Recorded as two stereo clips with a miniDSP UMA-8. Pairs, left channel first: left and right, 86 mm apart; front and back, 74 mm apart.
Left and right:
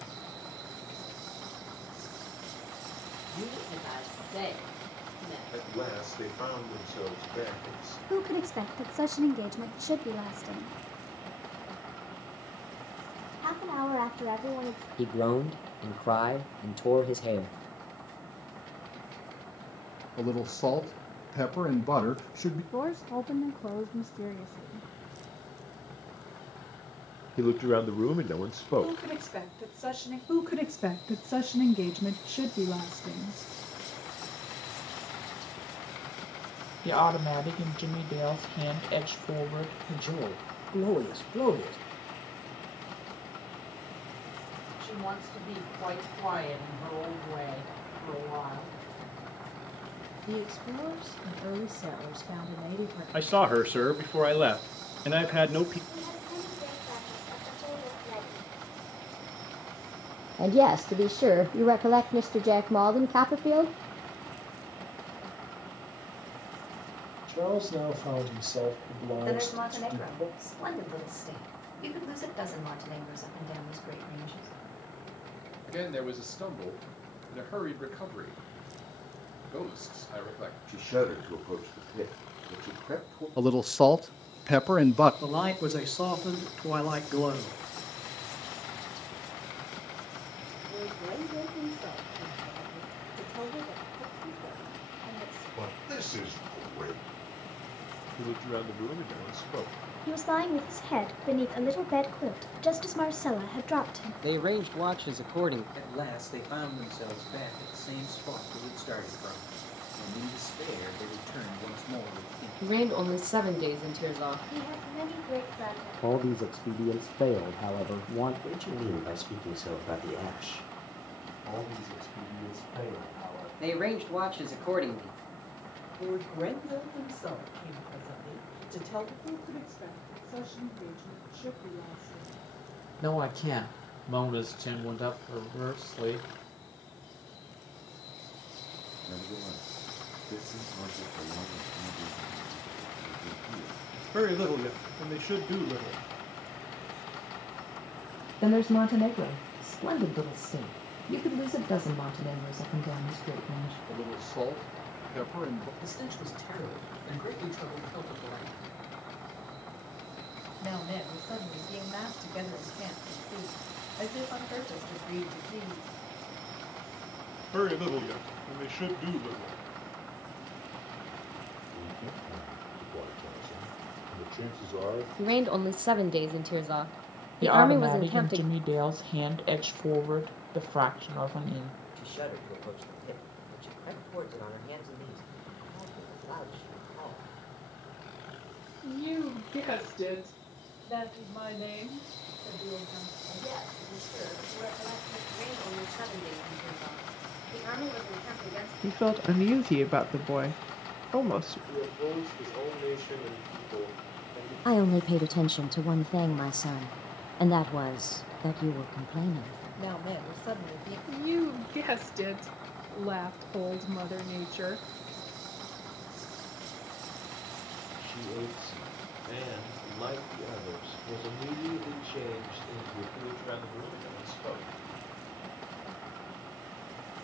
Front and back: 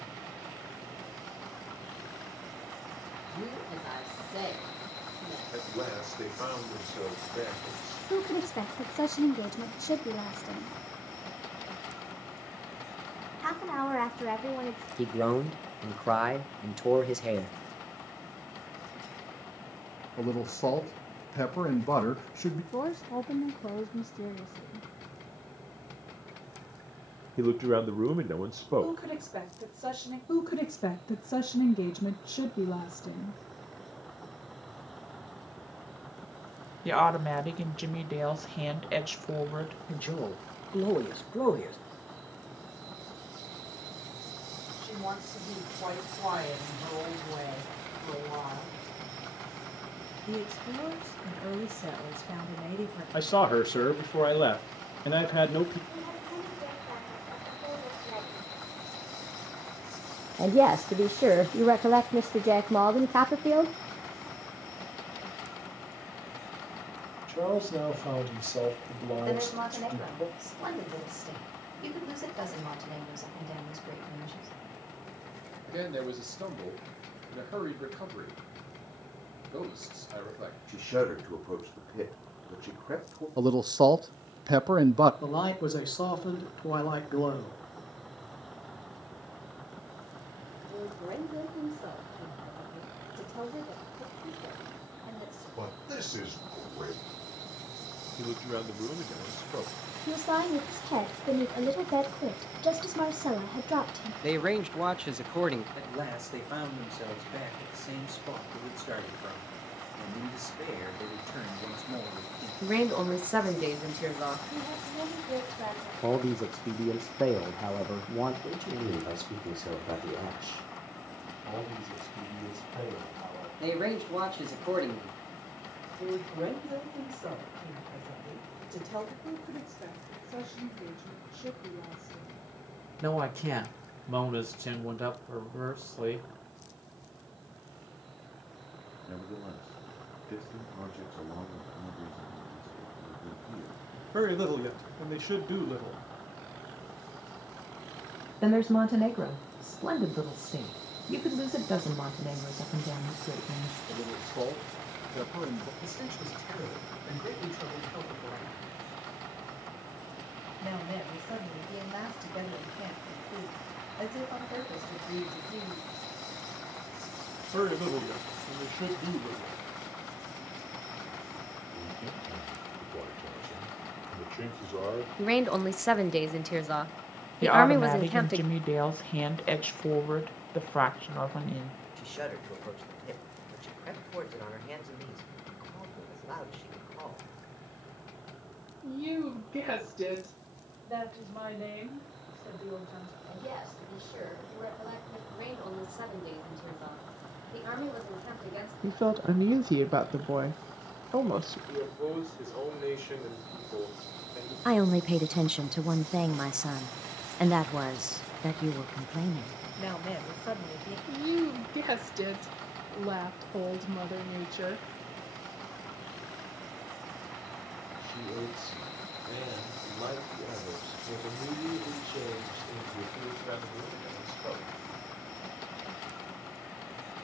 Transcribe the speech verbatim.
At last they found themselves bandits. Who could expect that such an engagement should be lasting? Half an hour after everyone had... He groaned and cried and tore his hair. A little salt, pepper, and butter should be... Doors opened and closed mysteriously. He looked around the room and no one spoke. Who could expect that such an... Who could expect that such an engagement should be lasting? The automatic in Jimmy Dale's hand edged forward. Joel, glorious, glorious. She wants to be quite quiet in her own way for a while. The explorers and early settlers found a native... I saw her, sir, before I left, and I've had no... Pe- we had attended their breakfast, but the whole was ready. And yes, to be sure, you recollect Mister Jack Malden, Copperfield? Charles now found himself obliged then there's Montenegro. To splendid little state. You could lose a dozen Montenegros up and down these great ranges. Again there was a stumble and a hurried recovery. Ghosts, I recollect. She shuddered to approach the pit, but she crept toward... A little salt, pepper, and butter. The light was a softened twilight glow. Where Glen went himself, invariably, to tell her that the cooks was ready, and that... But this is great. He looked around the room and no one spoke. He was lying with his head beneath a little bed quilt, just as Marcella had dropped him. They arranged watches accordingly. At last they found themselves back at the same spot they had started from, and in despair they returned once more with Kim. Remained only seven days in Tirzah. He had many great plans. All these expedients failed, however. One. What did you mean by speaking so about the ash? All these expedients failed, however. They arranged watches accordingly. Lord Grenville himself came presently to tell her who could expect that such an engagement should be lasting. No, I can't. Mona's chin went up perversely. Nevertheless, fifteen objects along the boundaries of the landscape were revealed to her. Very little yet, and they should do little. Then there's Montenegro. Splendid little state. You could lose a dozen Montenegros up and down these great ranges. A little salt, pepper, and... The stench was terrible, and greatly troubled the health of the land. Now and then they suddenly came massed together in camp for food, as if on purpose to breed disease. Very little yet, and they should do little. We can't now, replied Tarzan, and the chances are... He reigned only seven days in Tirzah. The, the army was encamped... Jimmy Dale's hand edged forward the fraction of an inch. She shuddered to approach the pit, but she crept towards it on her hands and knees, and called to him as loud as she could call. You guessed it. That is my name, said the old hunter. And yes, to be sure, but you recollect Mister He reigned only seven days in Tirzah. The army was encamped against... He felt uneasy about the boy. Almost. He opposed his own nation and people. And he... I only paid attention to one thing, my son, and that was that you were complaining. Now men were suddenly being... You guessed it, laughed old Mother Nature. She ate some, and, like the others, was immediately changed into... He looked around the room and no one spoke.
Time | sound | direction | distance
3.3 | a woman speaking | 175° right | 5 m
5.5 | a man speaking | 140° left | 5 m
8.1 | a woman speaking | 40° right | 0.8 m
13.4 | a woman speaking | 95° right | 2.5 m
15.0 | a man speaking | 100° left | 1.0 m
20.2 | a man speaking | 45° left | 1.4 m
22.7 | a woman speaking | 35° left | 0.6 m
27.4 | a man speaking | 145° left | 0.7 m
28.8 | a woman speaking | 170° left | 5.5 m
30.3 | a woman speaking | 15° left | 1.4 m
36.9 | a woman speaking | 90° left | 1.5 m
39.9 | a man speaking | 70° left | 1.4 m
44.8 | a woman speaking | 165° left | 7.5 m
50.3 | a woman speaking | 120° right | 1.8 m
53.1 | a man speaking | 20° right | 1.1 m
55.9 | a woman speaking | 150° left | 7 m
60.4 | a woman speaking | 125° right | 0.6 m
67.3 | a man speaking | 120° right | 3 m
69.2 | a woman speaking | 150° left | 7 m
75.7 | a man speaking | 170° left | 3 m
80.7 | a man speaking | 150° right | 3 m
83.4 | a man speaking | 175° right | 0.5 m
85.2 | a man speaking | 10° left | 1.9 m
90.7 | a woman speaking | 160° right | 4 m
95.6 | a man speaking | 175° right | 4.5 m
98.2 | a man speaking | 130° left | 1.1 m
100.1 | a woman speaking | 170° left | 1.5 m
104.2 | a man speaking | 100° right | 0.6 m
105.8 | a man speaking | 135° left | 3.5 m
112.6 | a woman speaking | 110° right | 2 m
114.5 | a woman speaking | 170° left | 7.5 m
116.0 | a man speaking | 100° left | 0.9 m
118.4 | a man speaking | 170° right | 4 m
121.5 | a man speaking | 165° left | 8 m
123.6 | a man speaking | 165° right | 2.5 m
126.0 | a woman speaking | 170° left | 6 m
129.2 | a woman speaking | 140° left | 3 m
133.0 | a man speaking | 125° left | 2 m
139.1 | a man speaking | 130° left | 2 m
144.1 | a man speaking | 145° right | 1.8 m
148.4 | a woman speaking | 110° left | 1.7 m
153.9 | a man speaking | straight behind | 2 m
155.8 | a man speaking | 125° left | 5 m
160.6 | a woman speaking | 175° left | 6 m
167.5 | a man speaking | 175° right | 2.5 m
171.7 | a man speaking | 115° right | 4 m
175.2 | a woman speaking | 90° right | 0.8 m
177.4 | a woman speaking | 70° right | 1.0 m
182.0 | a man speaking | 85° left | 2 m
188.8 | a woman speaking | 135° left | 3.5 m
190.8 | a woman speaking | 135° left | 5.5 m
193.2 | a woman speaking | 165° right | 5.5 m
195.3 | a woman speaking | 175° left | 5 m
198.8 | a woman speaking | 170° right | 0.6 m
201.7 | a man speaking | 130° left | 5 m
204.7 | a woman speaking | 105° left | 0.6 m
209.8 | a woman speaking | 70° left | 1.9 m
211.1 | a woman speaking | 145° right | 1.0 m
218.0 | a man speaking | 160° right | 3.5 m
223.2 | a man speaking | 140° left | 6 m